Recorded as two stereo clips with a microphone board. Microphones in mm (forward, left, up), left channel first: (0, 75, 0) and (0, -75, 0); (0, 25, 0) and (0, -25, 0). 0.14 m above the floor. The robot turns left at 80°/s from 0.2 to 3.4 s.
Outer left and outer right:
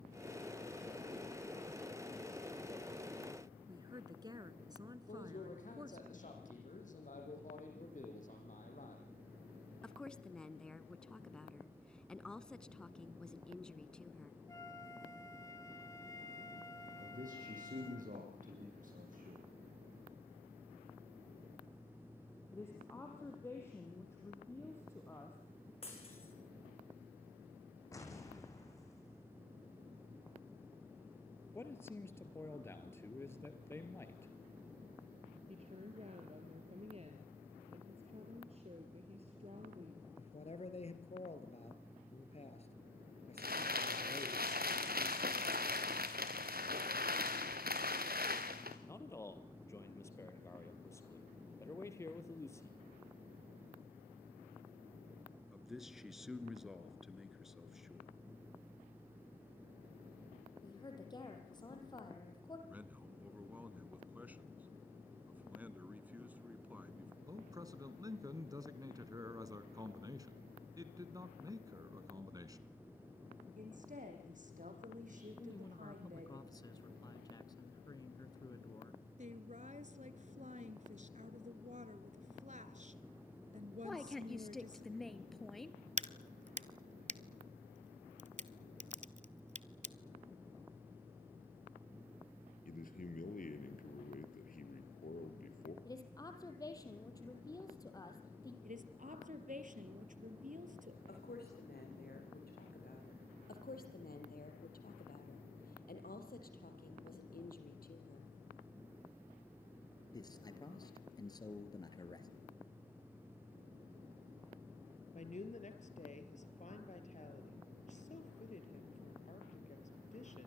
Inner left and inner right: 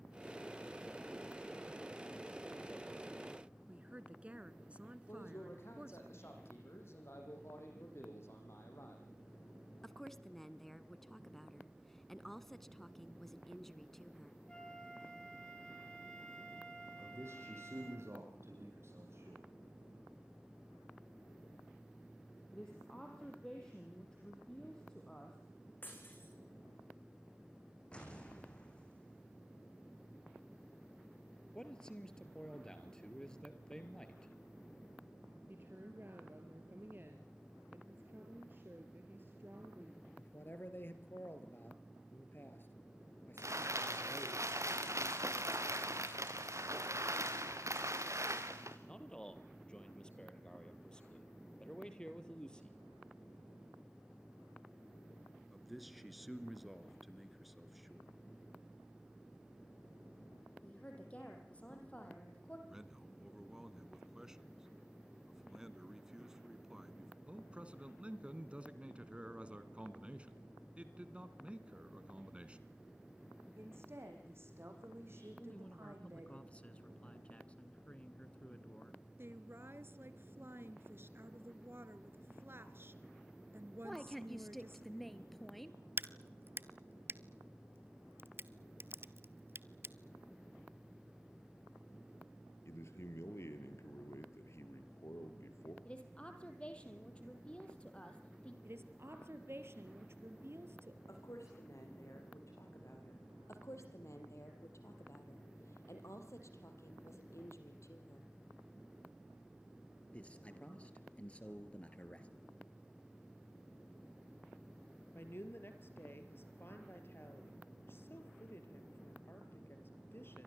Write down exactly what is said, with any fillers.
We heard the garret is on fire at Portsmouth. Shopkeepers, and I will audit your bills on my arrival. Of course the men there would talk about her, and all such talking was an injury to her. Of this she soon resolved to keep herself sure. This observation which reveals to us what it seems to boil down to is that they might. It turns out that when coming in, that this company showed that he's strong reasons. Whatever they had quarreled about in the past. Not at all, rejoined Miss Berengaria briskly. Better wait here with Lucy. Of this she soon resolved to make herself sure. We heard the garret was on fire. Redhelm overwhelmed him with questions. But Philander refused to reply before. Though President Lincoln designated her as a combination, it did not make her a combination. Instead, he stealthily shooed Only one of our public offices, replied Jackson, hurrying her through a door. They rise like flying fish out of the water with a flash. And why can't you stick to the main point? It is humiliating to relate that he recoiled before. It is observation which reveals to us the... It is observation which reveals to... Of course the men there would talk about her. Of course the men there would talk about her. And all such talking was an injury to her. This I promised, and so the matter rests. By noon the next day, his fine vitality, which so fitted him for an art expedition,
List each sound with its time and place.
3.7 s a woman speaking: 25° right (ahead or behind), 1.3 m
5.1 s a man speaking: 55° left (ahead or behind), 8 m
9.8 s a woman speaking: 5° left (ahead or behind), 1.1 m
14.5 s a flute: 20° left (ahead or behind), 3 m
17.0 s a man speaking: 60° right (ahead or behind), 6.5 m
22.5 s a woman speaking: 15° left (ahead or behind), 4.5 m
25.8 s breaking glass: 40° left (ahead or behind), 5.5 m
27.9 s an explosion: 20° left (ahead or behind), 4.5 m
31.6 s a man speaking: 15° left (ahead or behind), 2.5 m
35.5 s a woman speaking: 45° right (ahead or behind), 2.5 m
40.2 s a man speaking: 45° left (ahead or behind), 3 m
43.4 s crumpling: 75° right (ahead or behind), 3 m
48.8 s a man speaking: 20° left (ahead or behind), 3 m
55.5 s a man speaking: centre (ahead or behind), 2 m
60.6 s a woman speaking: 25° left (ahead or behind), 6.5 m
62.7 s a man speaking: 10° right (ahead or behind), 1.1 m
67.3 s a man speaking: 25° right (ahead or behind), 1.7 m
73.6 s a woman speaking: 55° right (ahead or behind), 7 m
75.4 s a man speaking: 25° left (ahead or behind), 1.2 m
79.2 s a woman speaking: 50° right (ahead or behind), 1.8 m
83.8 s a woman speaking: centre (ahead or behind), 2 m
86.0 s a crack: 50° right (ahead or behind), 0.8 m
92.7 s a man speaking: 65° left (ahead or behind), 3 m
95.8 s a woman speaking: 25° left (ahead or behind), 4.5 m
98.6 s a woman speaking: 55° right (ahead or behind), 4 m
101.1 s a woman speaking: 80° left, 10 m
103.5 s a woman speaking: 70° left (ahead or behind), 5 m
110.1 s a man speaking: 25° left (ahead or behind), 2.5 m
115.2 s a woman speaking: 50° left (ahead or behind), 3.5 m